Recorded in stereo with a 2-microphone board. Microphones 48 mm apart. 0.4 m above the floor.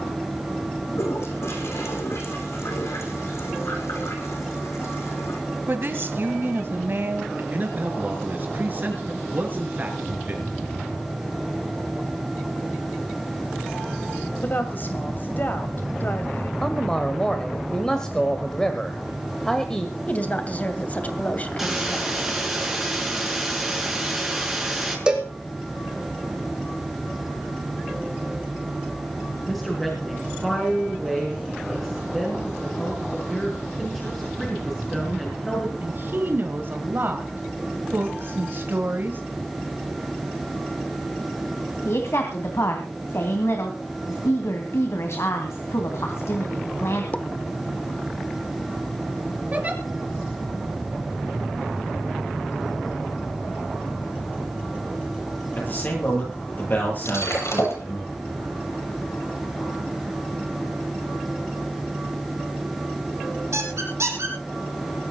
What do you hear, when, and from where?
0.9 s a toilet flushing: 65° left (ahead or behind), 4 m
5.7 s a woman speaking: 50° right (ahead or behind), 2.5 m
7.5 s a man speaking: 40° right (ahead or behind), 5.5 m
14.4 s a woman speaking: 45° left (ahead or behind), 2 m
16.6 s a man speaking: 15° left (ahead or behind), 1.4 m
20.1 s a woman speaking: 30° left (ahead or behind), 2.5 m
21.6 s a hiss: 5° right (ahead or behind), 5.5 m
25.1 s a cowbell: 20° right (ahead or behind), 4 m
29.5 s a woman speaking: 10° left (ahead or behind), 5.5 m
35.8 s a woman speaking: 45° right (ahead or behind), 1.9 m
41.9 s a woman speaking: 70° left (ahead or behind), 2.5 m
47.1 s a pop: 30° left (ahead or behind), 1.1 m
49.5 s a giggle: 30° right (ahead or behind), 4 m
55.6 s a man speaking: 40° left (ahead or behind), 8.5 m
57.0 s breaking glass: 65° left (ahead or behind), 7 m
63.5 s a squeak: 70° right (ahead or behind), 6 m